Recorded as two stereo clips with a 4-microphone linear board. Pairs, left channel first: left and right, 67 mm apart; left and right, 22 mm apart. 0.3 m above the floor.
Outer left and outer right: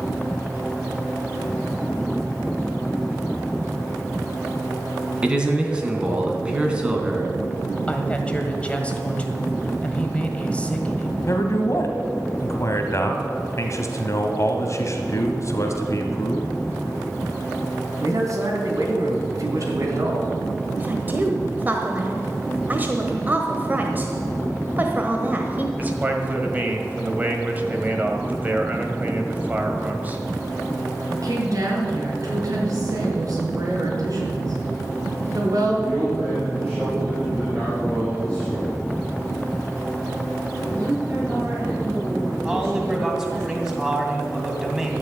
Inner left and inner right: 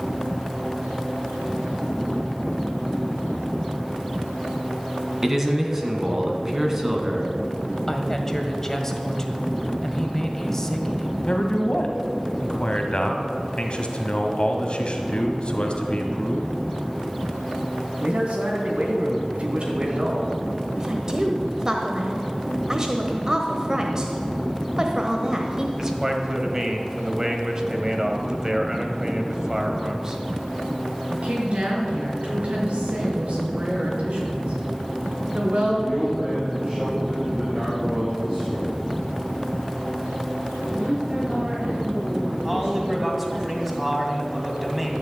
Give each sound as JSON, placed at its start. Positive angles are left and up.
{"t": 5.2, "sound": "a man speaking", "side_deg": -15, "distance_m": 2.5}
{"t": 7.9, "sound": "a woman speaking", "side_deg": 15, "distance_m": 1.6}
{"t": 11.2, "sound": "a man speaking", "side_deg": 50, "distance_m": 1.6}
{"t": 18.0, "sound": "a man speaking", "side_deg": -55, "distance_m": 3.0}
{"t": 20.8, "sound": "a woman speaking", "side_deg": -30, "distance_m": 1.2}
{"t": 25.8, "sound": "a man speaking", "side_deg": -25, "distance_m": 1.8}
{"t": 31.1, "sound": "a woman speaking", "side_deg": -55, "distance_m": 5.0}
{"t": 35.8, "sound": "a man speaking", "side_deg": -30, "distance_m": 5.0}
{"t": 40.7, "sound": "a woman speaking", "side_deg": -40, "distance_m": 5.5}
{"t": 42.4, "sound": "a man speaking", "side_deg": -10, "distance_m": 2.5}